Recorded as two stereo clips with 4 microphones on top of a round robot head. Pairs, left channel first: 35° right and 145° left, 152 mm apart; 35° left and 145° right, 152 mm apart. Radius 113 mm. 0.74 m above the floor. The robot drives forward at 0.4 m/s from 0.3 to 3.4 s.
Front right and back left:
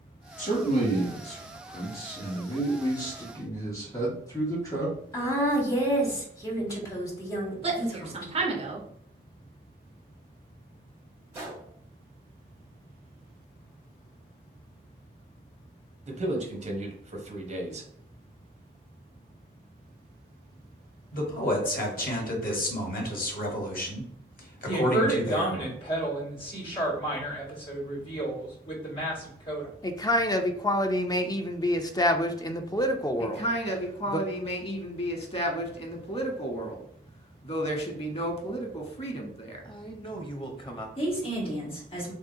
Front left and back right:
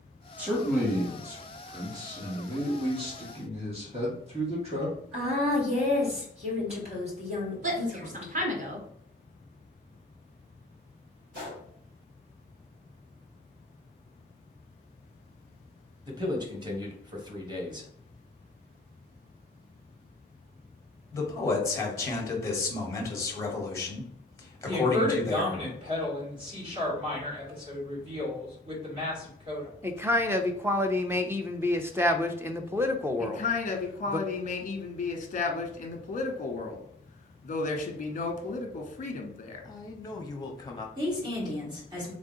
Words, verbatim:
Certainly, Prince, and immediately sticking his head through the trap. Ah, yes, here interposed the young... Lit was here some time ago. The pillage continued for three days. The poets have chanted this momentous revolution. The inverted dominant pedal in the C-sharp minor episode reveals with the massive coda. A kind of equality may even be established in the political world. A kind of equality the, may even be established in the political world, though there should be no political freedom there. I know you will come up. These Indians, as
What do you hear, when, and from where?
0.4 s a man speaking: 65° right, 2 m; by 5.0 s 100° right, 2 m
5.1 s a woman speaking: 100° right, 2 m
7.6 s a woman speaking: 170° right, 1.1 m
11.3 s a gunshot: 140° right, 2.5 m
16.1 s a man speaking: 165° left, 1.1 m
21.1 s a man speaking: 30° right, 1.2 m
24.6 s a woman speaking: 90° right, 2 m
29.8 s a man speaking: 80° right, 0.5 m
33.2 s a man speaking: 10° left, 0.9 m
39.6 s a man speaking: 10° right, 0.9 m
41.0 s a woman speaking: 85° right, 1.8 m